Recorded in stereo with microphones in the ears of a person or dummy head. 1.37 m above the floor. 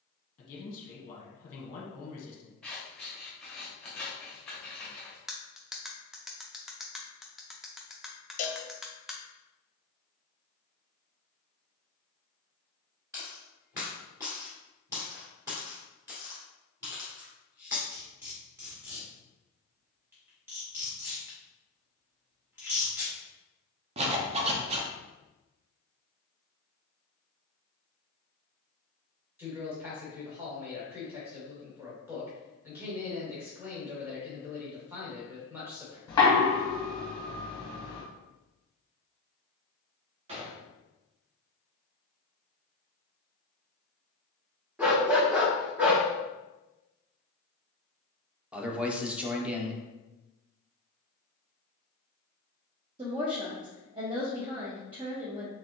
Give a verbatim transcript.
A given straight wire having one ohm resistance. Two girls passing through the hall made a pretext of looking for a book, then came in and exclaimed over their inability to find it with much surprise. Other voices joined in. Some more shots, and those behind turned and went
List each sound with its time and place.
0.4 s a man speaking: 30° left (ahead or behind), 0.9 m
2.6 s scissors: 5° left (ahead or behind), 1.2 m
5.3 s cutlery clinking: 5° right (ahead or behind), 0.5 m
8.4 s a cowbell: 45° left (ahead or behind), 0.6 m
13.1 s a dropped coin: 15° right (ahead or behind), 1.4 m
17.9 s cutlery clinking: 15° right (ahead or behind), 1.5 m
24.0 s a zipper: 35° right (ahead or behind), 0.7 m
29.4 s a man speaking: 10° right (ahead or behind), 1.8 m
36.1 s knocking: 25° left (ahead or behind), 1.0 m
40.3 s a gunshot: 35° right (ahead or behind), 0.9 m
44.8 s a dog barking: 10° right (ahead or behind), 1.1 m
48.5 s a man speaking: 5° right (ahead or behind), 0.7 m
53.0 s a woman speaking: 30° right (ahead or behind), 0.9 m